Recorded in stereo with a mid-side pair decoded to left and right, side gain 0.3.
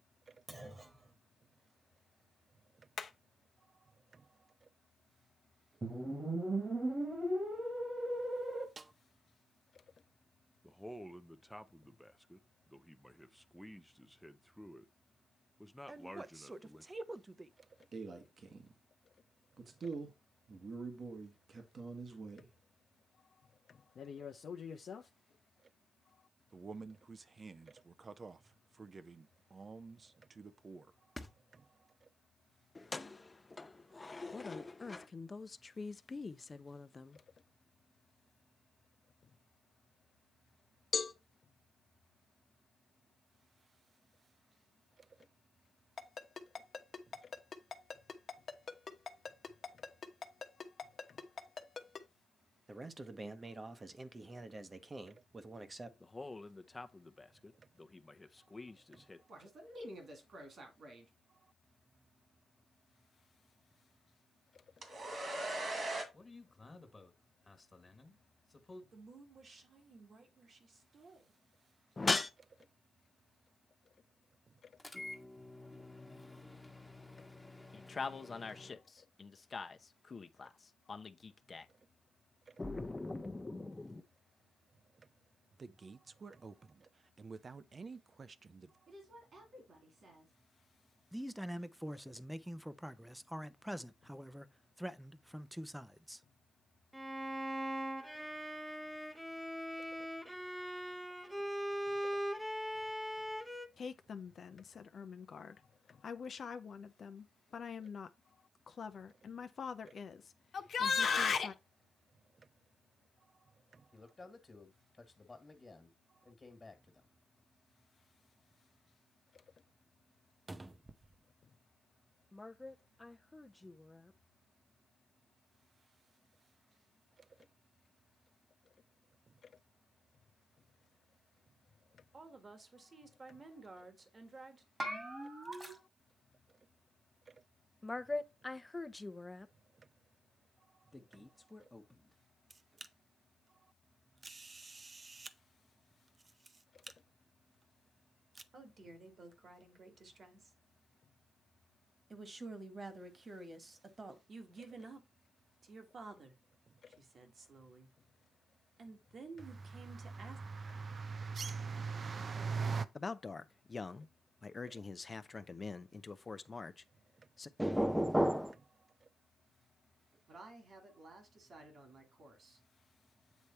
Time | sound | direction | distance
0.5 | a clunk | 45° right | 1.6 m
3.0 | hammering | 65° left | 0.8 m
5.8 | a whoosh | 50° right | 1.7 m
8.8 | a snare drum | 50° right | 0.6 m
10.6 | a man speaking | 5° right | 0.7 m
15.9 | a woman speaking | 35° right | 0.8 m
17.9 | a man speaking | 65° right | 1.3 m
23.9 | a man speaking | 65° left | 0.6 m
26.5 | a man speaking | 50° right | 0.7 m
31.2 | a thud | 10° left | 1.2 m
32.8 | keys jangling | 25° left | 0.8 m
34.3 | a woman speaking | 35° left | 0.7 m
40.9 | a cowbell | 60° left | 1.2 m
46.0 | a ringtone | 55° left | 1.1 m
52.7 | a man speaking | 40° right | 1.1 m
56.0 | a man speaking | 20° left | 0.9 m
59.3 | a man speaking | 70° right | 2.5 m
64.8 | a hair dryer | 65° right | 2.5 m
66.1 | a man speaking | 30° left | 1.9 m
68.9 | a woman speaking | 70° right | 1.8 m
72.0 | a whoosh | 25° left | 0.8 m
74.8 | a microwave | 5° left | 1.3 m
77.7 | a man speaking | 40° left | 0.8 m
82.6 | a splash | 15° left | 0.9 m
85.5 | a man speaking | 55° right | 0.7 m
88.9 | a woman speaking | 70° right | 2.5 m
91.1 | a man speaking | 10° right | 0.7 m
96.9 | a violin | 15° right | 0.9 m
103.8 | a woman speaking | 60° left | 0.6 m
110.5 | a shout | 65° left | 1.2 m
113.9 | a man speaking | 25° left | 1.9 m
120.5 | a cupboard door | 35° right | 0.6 m
122.3 | a woman speaking | 15° left | 0.7 m
132.1 | a woman speaking | 50° right | 1.5 m
134.8 | a bell | 40° right | 1.6 m
137.8 | a woman speaking | 15° left | 0.9 m
140.8 | a man speaking | 10° left | 1.2 m
142.5 | a camera shutter | 45° right | 0.7 m
148.5 | a woman speaking | 70° right | 2.0 m
152.1 | a woman speaking | 45° right | 1.7 m
154.3 | a woman speaking | 65° right | 1.7 m
159.4 | a bird | 60° right | 0.5 m
162.9 | a man speaking | 35° left | 0.6 m
167.6 | knocking | 10° right | 0.6 m
170.3 | a man speaking | 70° right | 2.5 m